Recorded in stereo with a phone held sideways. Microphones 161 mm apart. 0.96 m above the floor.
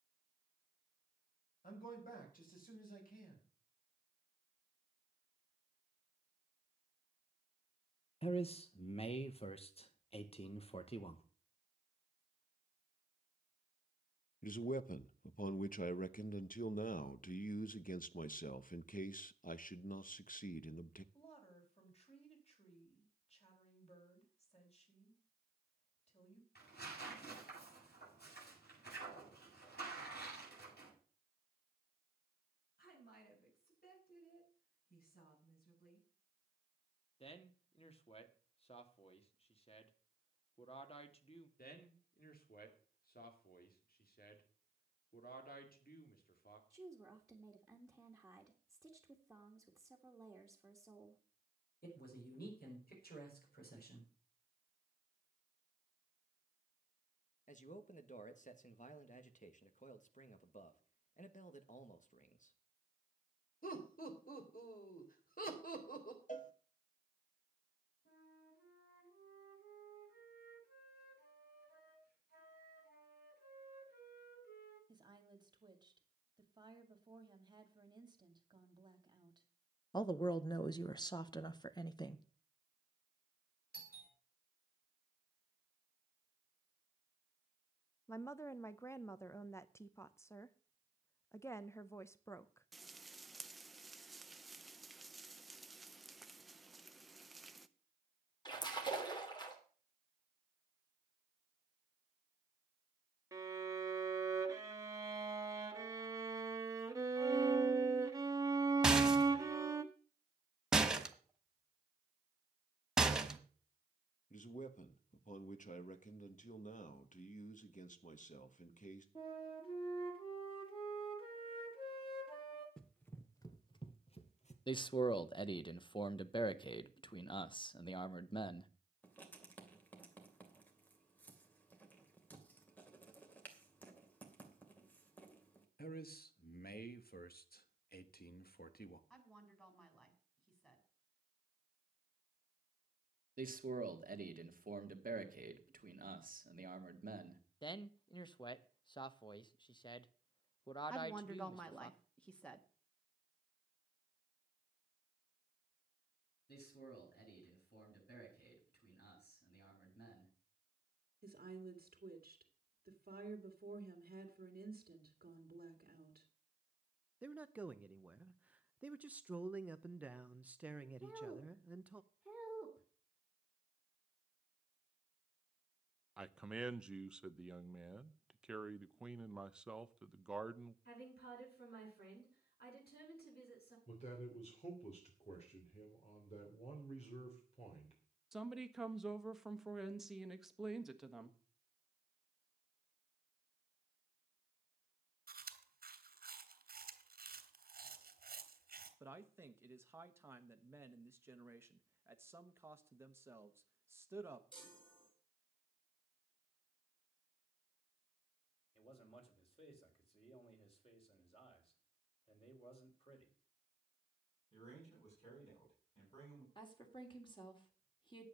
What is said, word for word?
I'm going back just as soon as I can. Paris, May first, eighteen forty-one. It is a weapon upon which I reckoned until now to use against myself in case I should not succeed in obtaining. Flutter from tree to tree, chattering bird, said she, till you... I might have expected it, he sobbed miserably. Then, in her sweat, soft voice, she said, What ought I to do? Then, in her sweat, soft voice, she said, What ought I to do, Mister Fox? Shoes were often made of untanned hide, stitched with thongs with several layers for a sole. It was a unique and picturesque procession. As you open the door, it sets in violent agitation a coiled spring up above, and a bell that almost rings. Hoo, hoo, hoo, hoo. Hoo, hoo, hoo, hoo. His eyelids twitched. The fire before him had for an instant gone black out. All the world knows you are soft enough for anything. My mother and my grandmother own that teapot, sir. Again, her voice broke. It is a weapon upon which I reckoned until now to use against myself in case... They swirled, eddied, and formed a barricade between us and the armored men. Paris, May first, eighteen forty-one. I've wandered all my life, he said. They swirled, eddied, and formed a barricade between us and the armored men. Then, in her sweat, soft voice, she said, What ought I to do, I've wandered all my life, he said. They swirled, eddied, and formed a barricade between us and the armored men. His eyelids twitched. The fire before him had for an instant gone black out. They were not going anywhere. They were just strolling up and down, staring at Help. each other, and talking. I command you, said the young man, to carry the queen and myself to the garden. Having parted from my friend, I determined to visit some... But that it was hopeless to question him on that one reserved point. Somebody comes over from Forense and explains it to them. But I think it is high time that men in this generation, at some cost to themselves, stood up. It wasn't much of his face I could see, only his face and his eyes, and they wasn't pretty. The arrangement was carried out, and Brigham... As for Frank himself, he had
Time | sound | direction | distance
1.6 | a man speaking | 60° left (ahead or behind) | 6 m
8.2 | a man speaking | 40° left (ahead or behind) | 0.9 m
14.4 | a man speaking | 60° left (ahead or behind) | 0.7 m
21.1 | a woman speaking | 40° left (ahead or behind) | 4.5 m
26.6 | tearing paper | 85° left | 9 m
32.8 | a woman speaking | 70° left (ahead or behind) | 8.5 m
37.2 | a man speaking | 40° left (ahead or behind) | 1.7 m
41.6 | a man speaking | 70° left (ahead or behind) | 2.5 m
46.7 | a woman speaking | centre (ahead or behind) | 1.8 m
51.8 | a man speaking | 70° left (ahead or behind) | 5.5 m
57.5 | a man speaking | 50° left (ahead or behind) | 1.3 m
63.6 | laughter | 60° left (ahead or behind) | 3.5 m
66.3 | a cowbell | 55° left (ahead or behind) | 1.5 m
68.0 | a flute | 85° left | 8 m
74.9 | a woman speaking | 25° right (ahead or behind) | 2.5 m
79.9 | a woman speaking | 25° left (ahead or behind) | 0.8 m
83.7 | a doorbell | 65° left (ahead or behind) | 4 m
88.1 | a woman speaking | 15° left (ahead or behind) | 0.6 m
92.7 | frying | centre (ahead or behind) | 0.7 m
98.5 | a splash | 25° left (ahead or behind) | 2.5 m
103.3 | a violin | 20° right (ahead or behind) | 1.2 m
108.8 | a rattle | 5° right (ahead or behind) | 1.4 m
114.3 | a man speaking | 50° left (ahead or behind) | 1.5 m
119.2 | a flute | 35° left (ahead or behind) | 3.5 m
122.8 | running footsteps | 5° left (ahead or behind) | 1.1 m
124.7 | a man speaking | 30° left (ahead or behind) | 0.7 m
129.0 | writing | 10° left (ahead or behind) | 2 m
135.8 | a man speaking | 70° left (ahead or behind) | 1.2 m
139.1 | a woman speaking | 5° left (ahead or behind) | 3.5 m
143.4 | a man speaking | 60° right (ahead or behind) | 1.7 m
147.6 | a man speaking | 30° left (ahead or behind) | 0.7 m
150.9 | a woman speaking | 5° left (ahead or behind) | 1.2 m
156.5 | a man speaking | 80° left | 10 m
161.2 | a woman speaking | 70° right (ahead or behind) | 2.5 m
167.2 | a man speaking | 10° right (ahead or behind) | 0.6 m
171.0 | a woman speaking | 5° left (ahead or behind) | 3 m
176.2 | a man speaking | 5° right (ahead or behind) | 0.6 m
180.8 | a woman speaking | 80° left | 9.5 m
183.9 | a man speaking | 40° left (ahead or behind) | 3 m
188.3 | a woman speaking | centre (ahead or behind) | 1.4 m
195.3 | chewing | 70° right (ahead or behind) | 2.5 m
199.0 | a man speaking | 15° right (ahead or behind) | 1.2 m
204.5 | a chime | 30° left (ahead or behind) | 4 m
208.8 | a man speaking | 35° left (ahead or behind) | 3.5 m
214.5 | a man speaking | 40° left (ahead or behind) | 7.5 m
216.6 | a woman speaking | 30° left (ahead or behind) | 3 m